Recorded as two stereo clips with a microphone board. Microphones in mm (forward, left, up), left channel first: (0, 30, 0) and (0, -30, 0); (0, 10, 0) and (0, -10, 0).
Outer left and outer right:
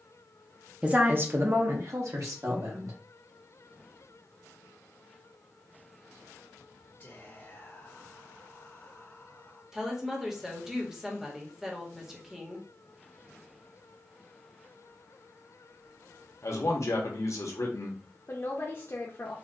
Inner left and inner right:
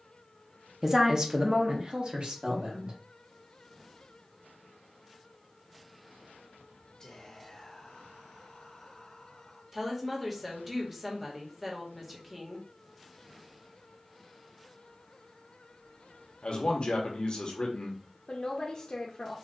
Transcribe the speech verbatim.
His eyes for the moment held her spellbound. Tell his mother so, do, somebody, said old Mister King. As one Japanese has written, when nobody stirred for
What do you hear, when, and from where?
0.8 s a woman speaking: 20° right (ahead or behind), 0.7 m; by 3.0 s 70° right (ahead or behind), 1.9 m
7.0 s whispering: 30° left (ahead or behind), 2 m
9.7 s a woman speaking: 10° right (ahead or behind), 1.2 m
16.4 s a man speaking: 65° left (ahead or behind), 1.3 m
18.3 s a woman speaking: 45° left (ahead or behind), 0.6 m